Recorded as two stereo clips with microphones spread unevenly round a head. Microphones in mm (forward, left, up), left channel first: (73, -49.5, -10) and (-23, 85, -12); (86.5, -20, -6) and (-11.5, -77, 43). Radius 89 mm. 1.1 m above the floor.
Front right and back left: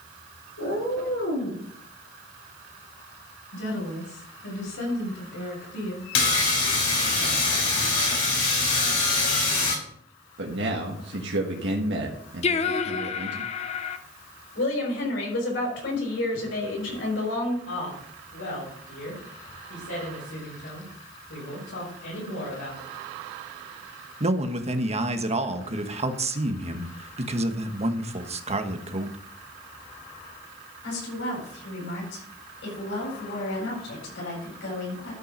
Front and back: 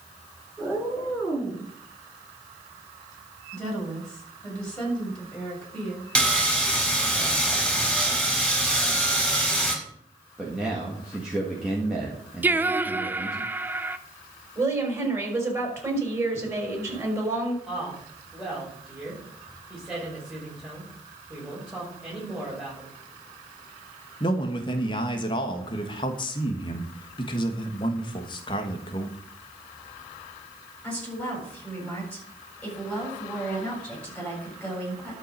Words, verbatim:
Daedalus, a descendant of Erechthea. But now, since you have again met... William Henry was about twenty years of age and belonged... Ah, well, dear, he said in a soothing tone, we won't talk any more about it. No one with any eyes at all could have helped seeing him because of that wonderful scarlet coat. As to wealth, he remarked, if wealth were an object that I could go in quite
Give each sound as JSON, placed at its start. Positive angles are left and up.
{"t": 0.6, "sound": "a cat meowing", "azimuth_deg": -65, "distance_m": 8.0}
{"t": 3.5, "sound": "a woman speaking", "azimuth_deg": -50, "distance_m": 7.0}
{"t": 6.2, "sound": "sawing", "azimuth_deg": -55, "distance_m": 4.0}
{"t": 10.4, "sound": "a man speaking", "azimuth_deg": 120, "distance_m": 1.4}
{"t": 12.4, "sound": "singing", "azimuth_deg": -50, "distance_m": 0.7}
{"t": 14.6, "sound": "a woman speaking", "azimuth_deg": -80, "distance_m": 5.0}
{"t": 17.7, "sound": "a woman speaking", "azimuth_deg": -65, "distance_m": 6.0}
{"t": 24.2, "sound": "a man speaking", "azimuth_deg": 75, "distance_m": 1.2}
{"t": 30.8, "sound": "a woman speaking", "azimuth_deg": -45, "distance_m": 7.5}